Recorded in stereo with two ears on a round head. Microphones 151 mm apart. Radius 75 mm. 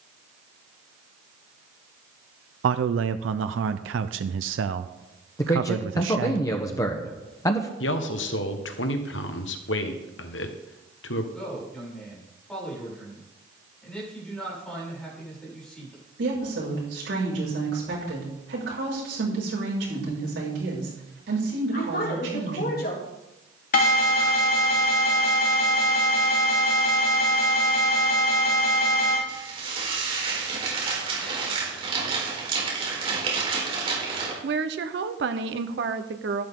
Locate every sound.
2.6 s a man speaking: 80° right, 0.6 m
5.4 s a man speaking: 20° left (ahead or behind), 1.0 m
7.8 s a man speaking: 75° left (ahead or behind), 1.4 m
11.3 s a man speaking: 5° left (ahead or behind), 7.5 m
16.2 s a woman speaking: 75° right (ahead or behind), 6.5 m
21.7 s a woman speaking: 55° left (ahead or behind), 3.5 m
23.7 s an alarm: 50° left (ahead or behind), 4.5 m
29.3 s dishes clattering: 35° right (ahead or behind), 4.5 m
34.4 s a woman speaking: 70° right (ahead or behind), 1.0 m